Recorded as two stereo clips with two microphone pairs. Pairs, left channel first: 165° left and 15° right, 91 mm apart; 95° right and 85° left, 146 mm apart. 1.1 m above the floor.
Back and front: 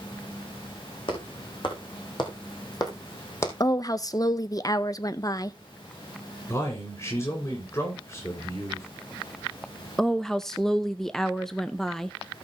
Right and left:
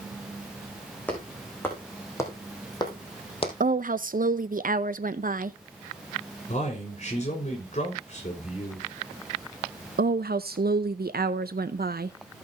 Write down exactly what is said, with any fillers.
Oh, how slowly the hours went by. Lying, she's only drunk, said the youth. Oh, how slowly the hours went by.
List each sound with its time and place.
1.1 s footsteps: 175° right, 4.5 m; by 3.5 s 140° right, 2.5 m
3.6 s a woman speaking: 115° left, 0.7 m
6.5 s a man speaking: 135° right, 5.5 m
10.0 s a woman speaking: 80° left, 0.6 m